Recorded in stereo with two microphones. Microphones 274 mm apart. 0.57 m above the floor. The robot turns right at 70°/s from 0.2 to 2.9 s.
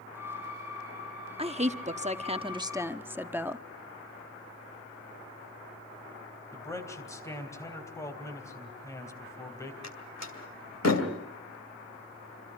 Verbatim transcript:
I hate books I can't understand, said Belle. The bread should stand ten or twelve minutes in the pans before baking.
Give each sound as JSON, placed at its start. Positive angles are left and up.
{"t": 1.4, "sound": "a woman speaking", "side_deg": -20, "distance_m": 0.9}
{"t": 6.5, "sound": "a man speaking", "side_deg": 10, "distance_m": 3.0}
{"t": 9.8, "sound": "a door slam", "side_deg": 70, "distance_m": 2.5}